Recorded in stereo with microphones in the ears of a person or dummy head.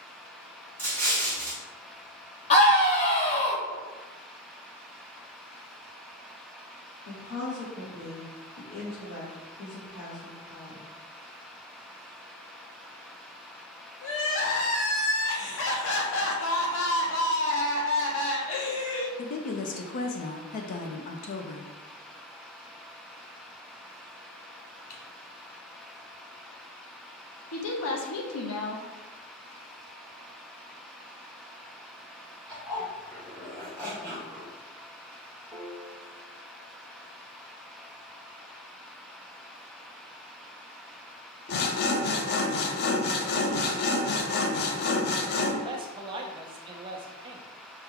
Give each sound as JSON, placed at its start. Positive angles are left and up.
{"t": 0.8, "sound": "an explosion", "side_deg": 5, "distance_m": 1.3}
{"t": 2.5, "sound": "a scream", "side_deg": 40, "distance_m": 1.1}
{"t": 7.0, "sound": "a woman speaking", "side_deg": 75, "distance_m": 2.0}
{"t": 14.0, "sound": "crying", "side_deg": 75, "distance_m": 0.9}
{"t": 19.2, "sound": "a woman speaking", "side_deg": 40, "distance_m": 0.6}
{"t": 24.9, "sound": "typing on a keyboard", "side_deg": 50, "distance_m": 1.0}
{"t": 27.5, "sound": "a woman speaking", "side_deg": 80, "distance_m": 0.7}
{"t": 32.5, "sound": "a zipper", "side_deg": 5, "distance_m": 1.4}
{"t": 35.5, "sound": "a piano", "side_deg": 5, "distance_m": 0.8}
{"t": 41.5, "sound": "sawing", "side_deg": 60, "distance_m": 0.6}
{"t": 45.6, "sound": "a man speaking", "side_deg": -30, "distance_m": 0.7}